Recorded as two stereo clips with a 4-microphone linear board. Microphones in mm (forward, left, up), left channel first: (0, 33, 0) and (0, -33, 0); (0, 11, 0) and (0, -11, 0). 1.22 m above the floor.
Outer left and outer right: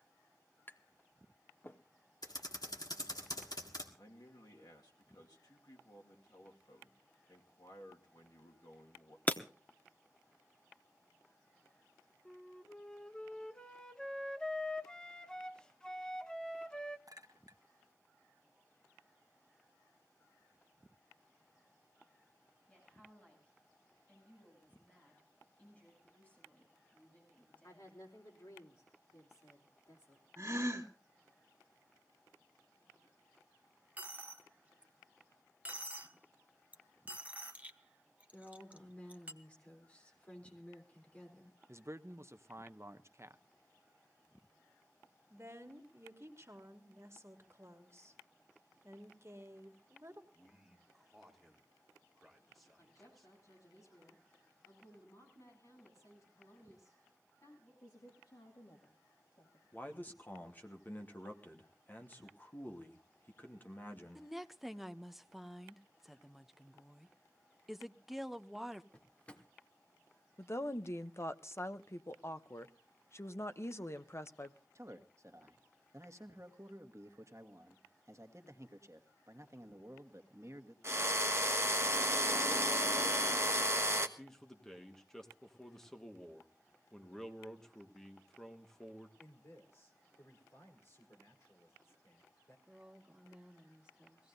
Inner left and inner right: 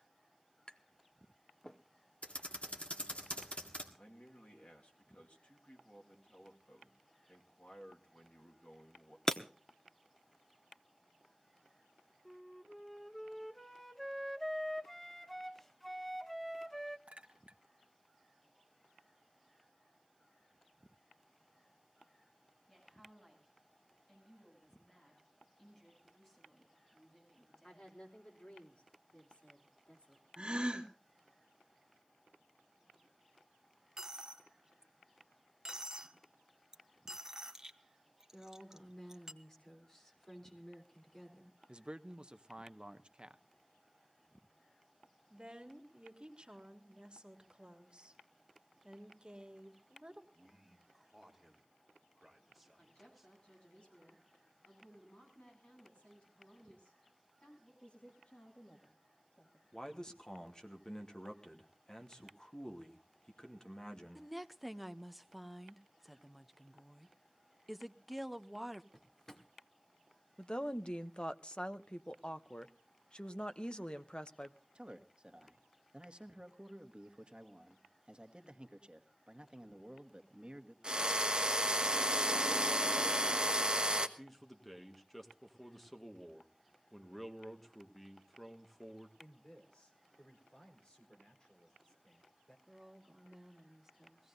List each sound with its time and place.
0.7 s tapping: 30° left (ahead or behind), 0.7 m
2.2 s typing on a keyboard: 75° left (ahead or behind), 1.8 m
4.0 s a man speaking: 85° left, 1.8 m
9.3 s breaking glass: 25° left (ahead or behind), 0.8 m
12.2 s a flute: 10° left (ahead or behind), 0.7 m
17.1 s a clink: 65° right (ahead or behind), 0.7 m
22.7 s a woman speaking: 20° left (ahead or behind), 8.5 m
27.6 s a woman speaking: 80° left, 3 m
30.4 s a gasp: 50° right (ahead or behind), 1.5 m
34.0 s a dropped coin: 20° right (ahead or behind), 0.9 m
38.3 s a woman speaking: 20° left (ahead or behind), 3.5 m
41.7 s a man speaking: 45° right (ahead or behind), 0.7 m
45.3 s a woman speaking: 45° right (ahead or behind), 1.7 m
50.3 s a man speaking: centre (ahead or behind), 2.5 m
52.8 s a woman speaking: 60° left (ahead or behind), 9.5 m
57.8 s a woman speaking: 85° left, 2 m
59.7 s a man speaking: 30° left (ahead or behind), 1.2 m
64.2 s a woman speaking: 5° right (ahead or behind), 0.6 m
68.9 s a drawer: 20° left (ahead or behind), 1.4 m
70.4 s a woman speaking: 45° left (ahead or behind), 0.7 m
74.8 s a man speaking: 50° right (ahead or behind), 1.3 m
80.8 s a drill: 40° right (ahead or behind), 1.2 m
84.2 s a man speaking: 5° left (ahead or behind), 1.4 m
89.2 s a man speaking: 45° left (ahead or behind), 4.5 m
92.7 s a woman speaking: 15° right (ahead or behind), 2.5 m